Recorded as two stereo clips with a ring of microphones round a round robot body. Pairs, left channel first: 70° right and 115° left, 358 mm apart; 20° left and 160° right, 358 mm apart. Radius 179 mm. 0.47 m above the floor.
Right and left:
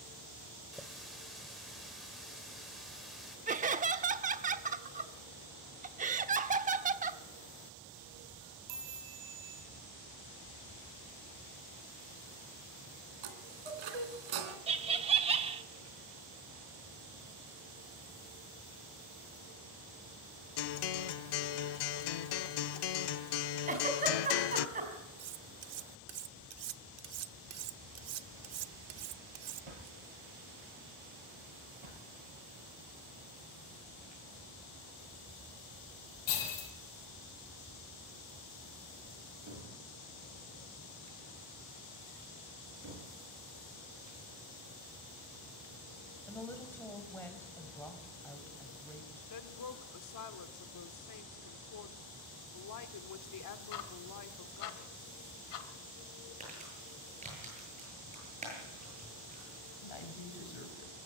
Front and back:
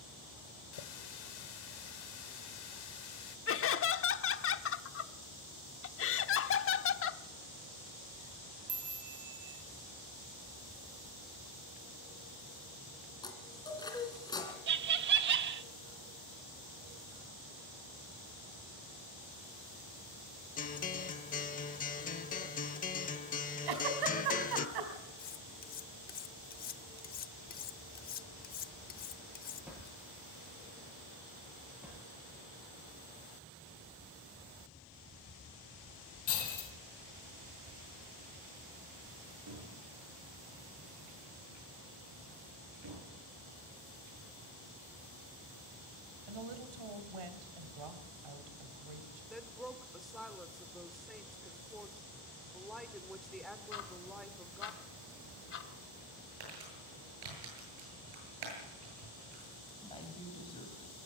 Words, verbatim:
And the little toad went and brought out a great... Then broke the silence of those saints concord, the light in which the echo of the life of life. I do deserve it.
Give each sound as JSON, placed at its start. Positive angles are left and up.
{"t": 0.7, "sound": "a running tap", "azimuth_deg": 25, "distance_m": 1.3}
{"t": 3.5, "sound": "laughter", "azimuth_deg": 55, "distance_m": 0.9}
{"t": 8.7, "sound": "a chime", "azimuth_deg": 140, "distance_m": 4.5}
{"t": 13.2, "sound": "a chime", "azimuth_deg": 100, "distance_m": 2.5}
{"t": 14.7, "sound": "laughter", "azimuth_deg": 175, "distance_m": 0.9}
{"t": 20.6, "sound": "a guitar", "azimuth_deg": -45, "distance_m": 0.8}
{"t": 23.7, "sound": "a giggle", "azimuth_deg": 180, "distance_m": 4.0}
{"t": 25.2, "sound": "cutlery clinking", "azimuth_deg": 80, "distance_m": 0.7}
{"t": 29.7, "sound": "a drawer", "azimuth_deg": 115, "distance_m": 7.0}
{"t": 36.3, "sound": "breaking glass", "azimuth_deg": -30, "distance_m": 8.5}
{"t": 39.5, "sound": "a cupboard door", "azimuth_deg": 160, "distance_m": 9.0}
{"t": 46.3, "sound": "a woman speaking", "azimuth_deg": -150, "distance_m": 3.0}
{"t": 49.3, "sound": "a woman speaking", "azimuth_deg": -65, "distance_m": 1.2}
{"t": 53.7, "sound": "ticking", "azimuth_deg": -35, "distance_m": 1.7}
{"t": 56.4, "sound": "crumpling", "azimuth_deg": -175, "distance_m": 9.0}
{"t": 59.8, "sound": "a woman speaking", "azimuth_deg": -50, "distance_m": 3.0}